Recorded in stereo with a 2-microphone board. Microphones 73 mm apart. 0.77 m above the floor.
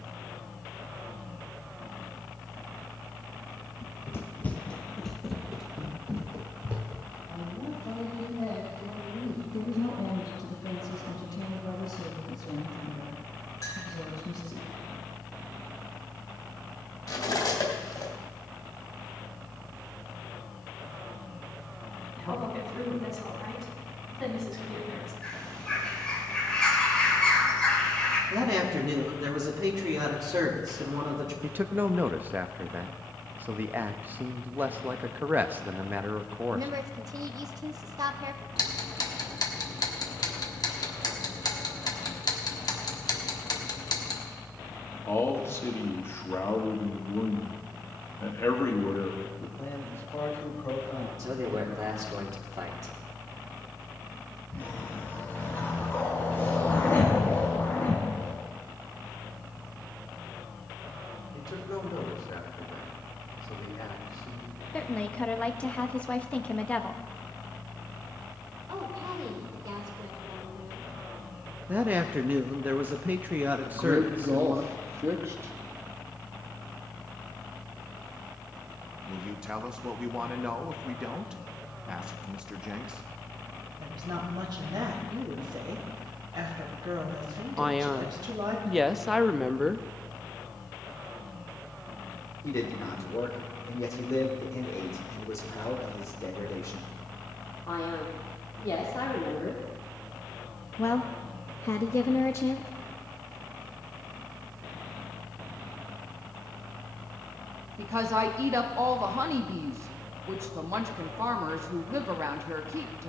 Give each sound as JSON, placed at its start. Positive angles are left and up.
{"t": 3.8, "sound": "running footsteps", "side_deg": 45, "distance_m": 1.1}
{"t": 7.3, "sound": "a man speaking", "side_deg": 15, "distance_m": 4.0}
{"t": 9.5, "sound": "a woman speaking", "side_deg": 70, "distance_m": 5.5}
{"t": 13.6, "sound": "a clink", "side_deg": 50, "distance_m": 5.5}
{"t": 17.1, "sound": "cutlery clinking", "side_deg": 60, "distance_m": 2.5}
{"t": 22.1, "sound": "a woman speaking", "side_deg": 0, "distance_m": 5.0}
{"t": 25.2, "sound": "a bird", "side_deg": 10, "distance_m": 3.0}
{"t": 28.3, "sound": "a man speaking", "side_deg": -60, "distance_m": 1.8}
{"t": 31.4, "sound": "a man speaking", "side_deg": -25, "distance_m": 0.6}
{"t": 36.5, "sound": "a woman speaking", "side_deg": -55, "distance_m": 0.8}
{"t": 38.6, "sound": "ticking", "side_deg": 65, "distance_m": 1.3}
{"t": 45.1, "sound": "a man speaking", "side_deg": 40, "distance_m": 1.6}
{"t": 49.6, "sound": "a man speaking", "side_deg": 35, "distance_m": 2.0}
{"t": 51.2, "sound": "a man speaking", "side_deg": -50, "distance_m": 2.0}
{"t": 54.5, "sound": "a whoosh", "side_deg": 25, "distance_m": 3.0}
{"t": 61.3, "sound": "a man speaking", "side_deg": 75, "distance_m": 3.0}
{"t": 64.7, "sound": "a woman speaking", "side_deg": 20, "distance_m": 0.8}
{"t": 68.7, "sound": "a woman speaking", "side_deg": -70, "distance_m": 3.0}
{"t": 71.7, "sound": "a man speaking", "side_deg": -25, "distance_m": 0.5}
{"t": 73.6, "sound": "a man speaking", "side_deg": -35, "distance_m": 1.1}
{"t": 79.1, "sound": "a man speaking", "side_deg": -10, "distance_m": 0.8}
{"t": 83.8, "sound": "a woman speaking", "side_deg": -75, "distance_m": 3.0}
{"t": 87.6, "sound": "a man speaking", "side_deg": 0, "distance_m": 0.5}
{"t": 92.4, "sound": "a man speaking", "side_deg": 50, "distance_m": 2.5}
{"t": 97.7, "sound": "a man speaking", "side_deg": 55, "distance_m": 1.5}
{"t": 100.8, "sound": "a woman speaking", "side_deg": 40, "distance_m": 0.6}
{"t": 107.8, "sound": "a woman speaking", "side_deg": -40, "distance_m": 0.8}